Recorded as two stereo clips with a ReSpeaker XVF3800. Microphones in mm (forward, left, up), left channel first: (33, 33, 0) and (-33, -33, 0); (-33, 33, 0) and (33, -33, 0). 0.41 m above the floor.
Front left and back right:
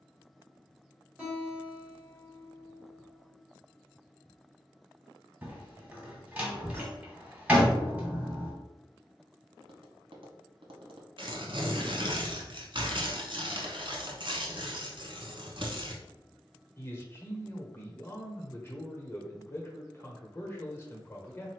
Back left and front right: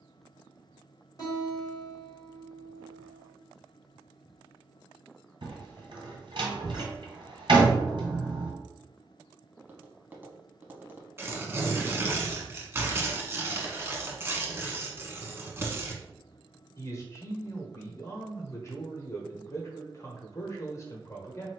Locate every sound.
1.2 s a guitar: 155° left, 2.0 m
5.4 s a door slam: 65° right, 1.6 m
9.6 s tapping: 115° right, 0.8 m
11.2 s tearing paper: 105° right, 0.9 m
16.8 s a man speaking: 100° left, 1.1 m